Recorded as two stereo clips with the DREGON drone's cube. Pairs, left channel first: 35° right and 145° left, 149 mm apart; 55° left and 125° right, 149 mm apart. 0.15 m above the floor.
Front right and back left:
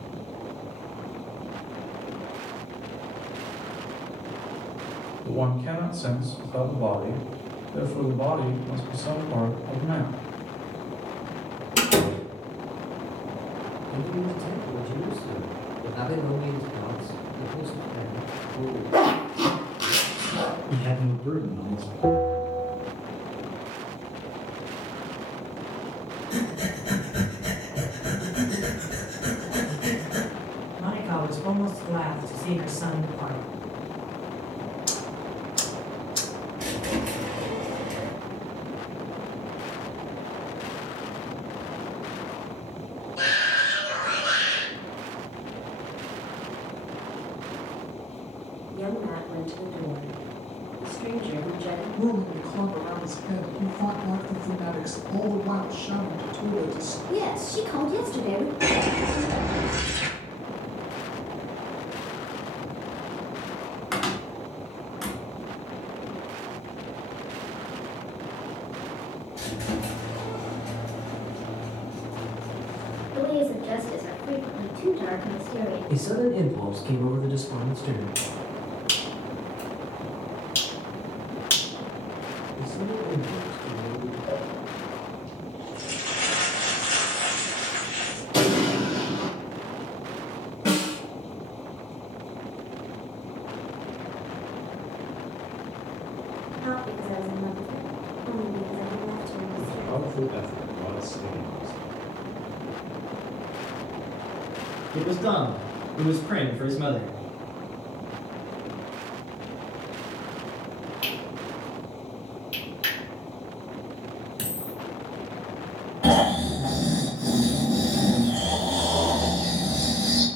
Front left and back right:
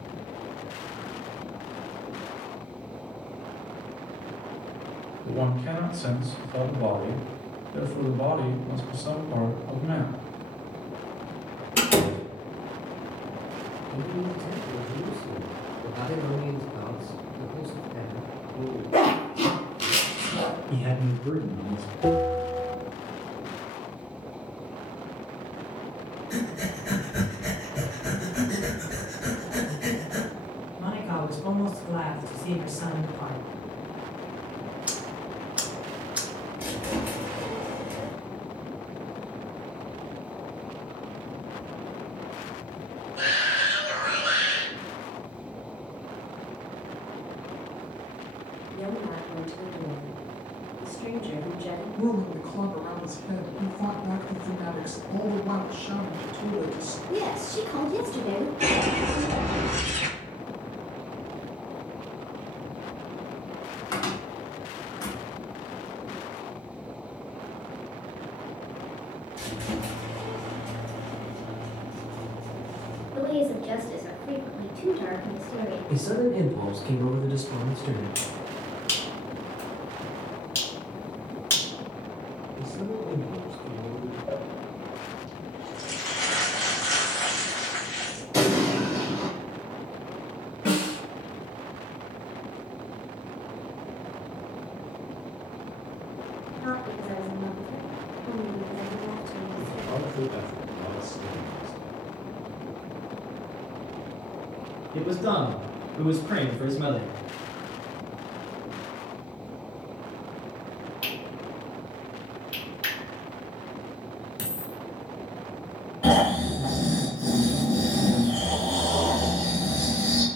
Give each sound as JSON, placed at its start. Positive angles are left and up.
{"t": 5.2, "sound": "a man speaking", "azimuth_deg": -20, "distance_m": 1.8}
{"t": 11.8, "sound": "a door slam", "azimuth_deg": -20, "distance_m": 1.4}
{"t": 13.9, "sound": "a man speaking", "azimuth_deg": -40, "distance_m": 1.5}
{"t": 18.9, "sound": "a zipper", "azimuth_deg": 90, "distance_m": 0.9}
{"t": 20.7, "sound": "a man speaking", "azimuth_deg": -155, "distance_m": 1.0}
{"t": 22.0, "sound": "a bell", "azimuth_deg": -90, "distance_m": 1.8}
{"t": 26.3, "sound": "breathing", "azimuth_deg": -35, "distance_m": 1.5}
{"t": 30.8, "sound": "a man speaking", "azimuth_deg": 100, "distance_m": 1.6}
{"t": 34.9, "sound": "ticking", "azimuth_deg": -50, "distance_m": 0.6}
{"t": 36.6, "sound": "a squeak", "azimuth_deg": 160, "distance_m": 0.6}
{"t": 43.2, "sound": "a shout", "azimuth_deg": -70, "distance_m": 1.1}
{"t": 48.7, "sound": "a woman speaking", "azimuth_deg": 15, "distance_m": 1.0}
{"t": 52.0, "sound": "a woman speaking", "azimuth_deg": -60, "distance_m": 1.2}
{"t": 57.1, "sound": "a woman speaking", "azimuth_deg": 85, "distance_m": 1.4}
{"t": 58.6, "sound": "a whoosh", "azimuth_deg": -150, "distance_m": 0.6}
{"t": 63.9, "sound": "a cupboard door", "azimuth_deg": 55, "distance_m": 0.6}
{"t": 69.3, "sound": "a squeak", "azimuth_deg": -75, "distance_m": 1.5}
{"t": 73.2, "sound": "a woman speaking", "azimuth_deg": 160, "distance_m": 1.0}
{"t": 75.9, "sound": "a man speaking", "azimuth_deg": -50, "distance_m": 1.9}
{"t": 78.2, "sound": "a finger snap", "azimuth_deg": 10, "distance_m": 1.2}
{"t": 82.6, "sound": "a man speaking", "azimuth_deg": -65, "distance_m": 1.6}
{"t": 84.3, "sound": "crumpling", "azimuth_deg": -35, "distance_m": 1.5}
{"t": 88.3, "sound": "an explosion", "azimuth_deg": -70, "distance_m": 1.6}
{"t": 90.7, "sound": "a snare drum", "azimuth_deg": -10, "distance_m": 1.8}
{"t": 96.6, "sound": "a woman speaking", "azimuth_deg": -25, "distance_m": 1.4}
{"t": 99.6, "sound": "a man speaking", "azimuth_deg": -75, "distance_m": 2.0}
{"t": 104.9, "sound": "a man speaking", "azimuth_deg": -125, "distance_m": 1.4}
{"t": 111.0, "sound": "cutlery clinking", "azimuth_deg": -80, "distance_m": 1.7}
{"t": 114.4, "sound": "a dropped coin", "azimuth_deg": 105, "distance_m": 0.7}
{"t": 116.0, "sound": "snoring", "azimuth_deg": 105, "distance_m": 1.2}